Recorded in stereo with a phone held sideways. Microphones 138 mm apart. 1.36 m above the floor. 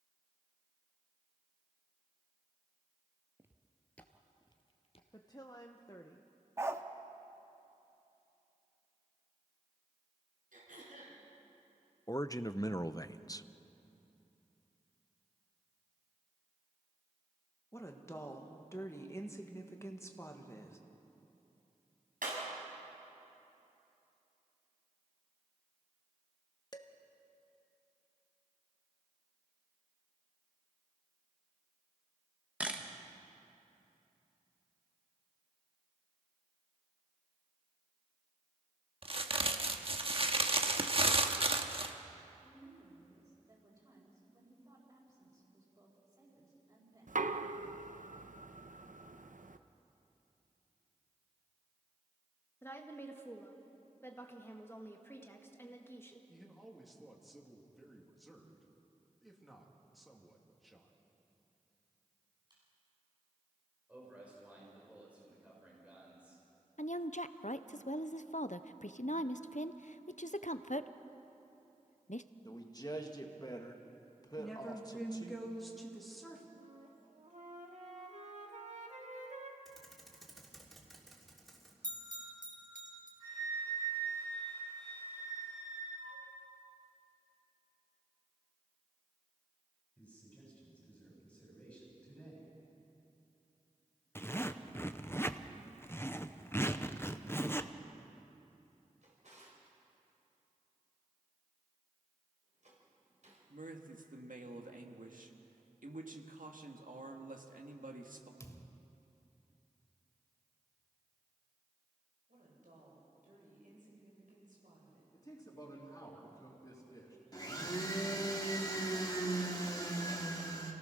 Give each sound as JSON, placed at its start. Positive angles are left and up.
{"t": 3.4, "sound": "footsteps", "side_deg": -20, "distance_m": 1.4}
{"t": 5.1, "sound": "a woman speaking", "side_deg": 30, "distance_m": 0.7}
{"t": 6.6, "sound": "a dog barking", "side_deg": -20, "distance_m": 0.9}
{"t": 10.5, "sound": "throat clearing", "side_deg": -70, "distance_m": 4.5}
{"t": 12.1, "sound": "a man speaking", "side_deg": 25, "distance_m": 0.5}
{"t": 17.7, "sound": "a woman speaking", "side_deg": 20, "distance_m": 1.7}
{"t": 22.2, "sound": "breaking glass", "side_deg": -80, "distance_m": 6.0}
{"t": 26.7, "sound": "dishes clattering", "side_deg": 30, "distance_m": 1.2}
{"t": 32.6, "sound": "a camera shutter", "side_deg": -10, "distance_m": 1.5}
{"t": 39.0, "sound": "a crack", "side_deg": -40, "distance_m": 1.1}
{"t": 42.4, "sound": "a woman speaking", "side_deg": -30, "distance_m": 4.5}
{"t": 47.1, "sound": "knocking", "side_deg": -70, "distance_m": 0.8}
{"t": 52.6, "sound": "a woman speaking", "side_deg": 15, "distance_m": 2.0}
{"t": 56.3, "sound": "a man speaking", "side_deg": 0, "distance_m": 2.0}
{"t": 62.5, "sound": "a crack", "side_deg": -35, "distance_m": 7.5}
{"t": 63.9, "sound": "a man speaking", "side_deg": -10, "distance_m": 6.5}
{"t": 66.8, "sound": "a woman speaking", "side_deg": 60, "distance_m": 0.7}
{"t": 72.5, "sound": "a man speaking", "side_deg": 30, "distance_m": 1.7}
{"t": 74.4, "sound": "a woman speaking", "side_deg": 0, "distance_m": 2.5}
{"t": 76.5, "sound": "a flute", "side_deg": -60, "distance_m": 2.0}
{"t": 79.7, "sound": "typing on a keyboard", "side_deg": 0, "distance_m": 3.0}
{"t": 81.8, "sound": "a bell", "side_deg": 60, "distance_m": 2.5}
{"t": 83.2, "sound": "a flute", "side_deg": -65, "distance_m": 8.5}
{"t": 90.0, "sound": "a man speaking", "side_deg": 10, "distance_m": 7.0}
{"t": 94.2, "sound": "a zipper", "side_deg": 20, "distance_m": 0.7}
{"t": 99.0, "sound": "a drawer", "side_deg": -60, "distance_m": 4.0}
{"t": 103.5, "sound": "a man speaking", "side_deg": -75, "distance_m": 1.8}
{"t": 108.4, "sound": "a thud", "side_deg": 25, "distance_m": 1.2}
{"t": 112.3, "sound": "a woman speaking", "side_deg": -70, "distance_m": 7.5}
{"t": 115.1, "sound": "a man speaking", "side_deg": 30, "distance_m": 3.0}
{"t": 117.3, "sound": "a blender", "side_deg": 30, "distance_m": 2.0}